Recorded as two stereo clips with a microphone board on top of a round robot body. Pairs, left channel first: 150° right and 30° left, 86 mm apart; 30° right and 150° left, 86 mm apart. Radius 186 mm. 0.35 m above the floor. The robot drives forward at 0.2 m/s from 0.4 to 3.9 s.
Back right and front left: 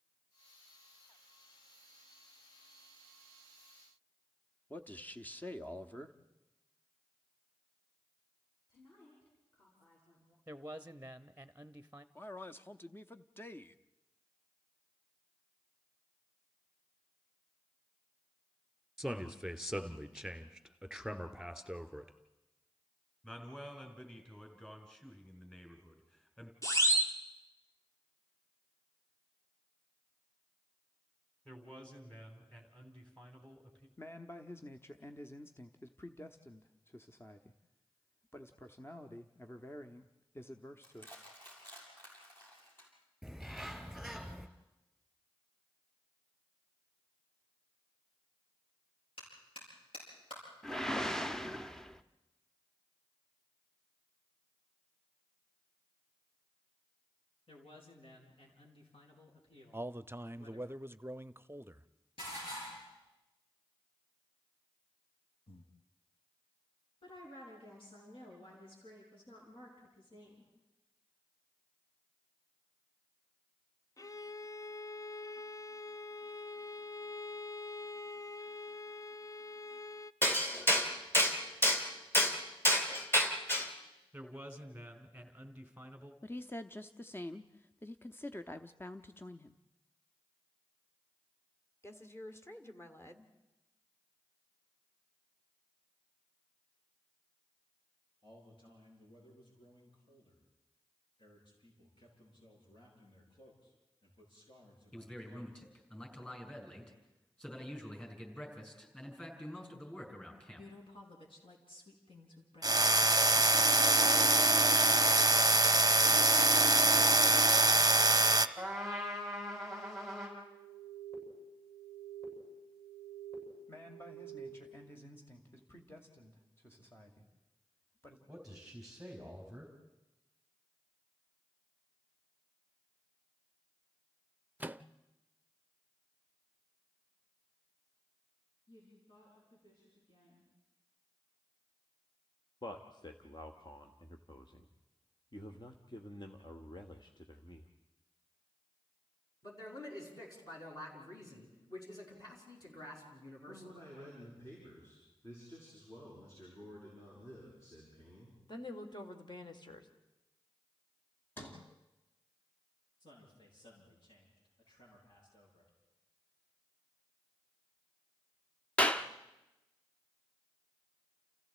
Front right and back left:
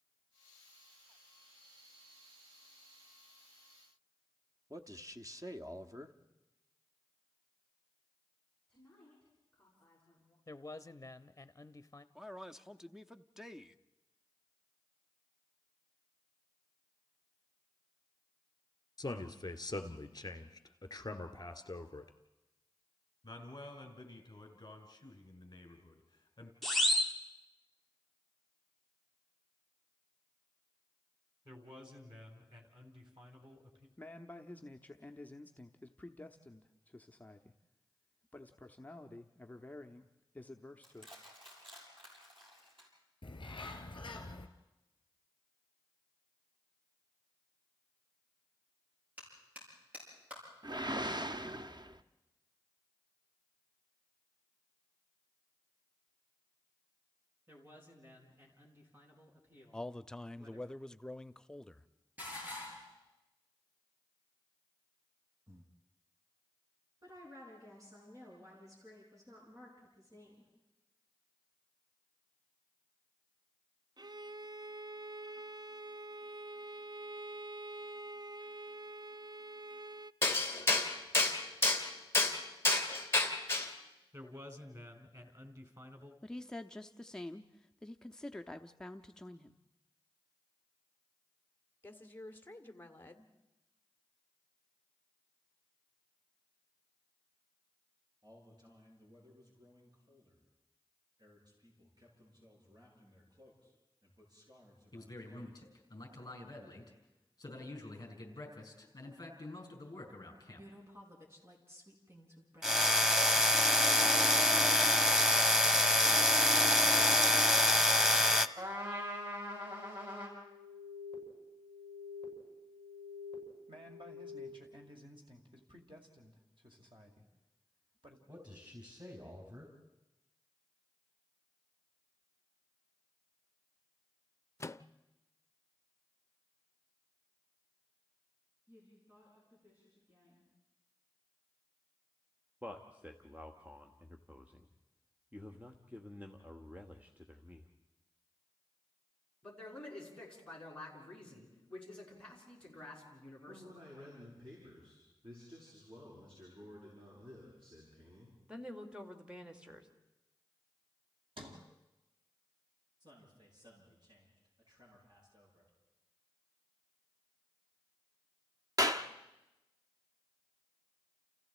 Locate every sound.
4.7 s a man speaking: 150° left, 1.3 m
8.7 s a woman speaking: 110° right, 7 m
10.5 s a man speaking: 20° right, 0.9 m
12.2 s a man speaking: 135° right, 0.9 m
19.0 s a man speaking: 55° right, 1.9 m
23.2 s a man speaking: 70° right, 3 m
26.6 s a siren: 115° right, 2.5 m
31.4 s a man speaking: 135° left, 3.5 m
34.0 s a man speaking: 95° right, 1.1 m
40.8 s crushing: 145° left, 7 m
43.2 s a bird: 60° right, 2 m
49.2 s a clap: 140° right, 7.5 m
50.6 s a whoosh: 125° left, 0.8 m
57.5 s a man speaking: 145° right, 5 m
59.7 s a man speaking: 45° left, 0.8 m
62.2 s dishes clattering: 140° right, 7.5 m
65.5 s breathing: 145° right, 1.6 m
67.0 s a woman speaking: 160° right, 6 m
74.0 s a violin: 170° left, 0.6 m
80.2 s hammering: 90° right, 2.5 m
84.1 s a man speaking: 105° left, 3 m
86.2 s a woman speaking: 105° right, 0.9 m
91.8 s a woman speaking: 95° right, 2.0 m
98.2 s a man speaking: 170° right, 9 m
104.9 s a man speaking: 75° right, 6 m
110.6 s a woman speaking: 150° right, 5.5 m
112.6 s a drill: 65° left, 0.8 m
118.6 s a trumpet: 120° left, 6.5 m
120.4 s an alarm: 95° right, 8.5 m
123.7 s a man speaking: 150° left, 2.5 m
128.3 s a man speaking: 115° left, 4 m
134.6 s a microwave: 20° right, 0.7 m
138.7 s a woman speaking: 145° right, 7 m
142.6 s a man speaking: 145° right, 1.4 m
149.4 s a man speaking: 110° right, 6 m
153.5 s a man speaking: 155° left, 7 m
158.5 s a woman speaking: 135° right, 2.5 m
161.4 s a sliding door: 145° left, 2.5 m
163.0 s a man speaking: 175° right, 9.5 m
168.8 s a clap: 140° left, 1.3 m